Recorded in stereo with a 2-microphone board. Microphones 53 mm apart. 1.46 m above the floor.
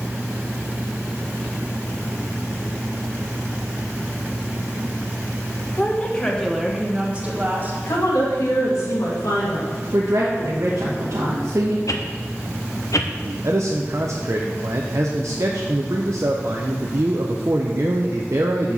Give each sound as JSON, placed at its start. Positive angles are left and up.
{"t": 5.8, "sound": "a woman speaking", "side_deg": 35, "distance_m": 1.3}
{"t": 7.9, "sound": "a woman speaking", "side_deg": 85, "distance_m": 2.0}
{"t": 9.9, "sound": "a woman speaking", "side_deg": -70, "distance_m": 1.0}
{"t": 11.9, "sound": "a whoosh", "side_deg": 75, "distance_m": 0.6}
{"t": 13.2, "sound": "a man speaking", "side_deg": -65, "distance_m": 0.6}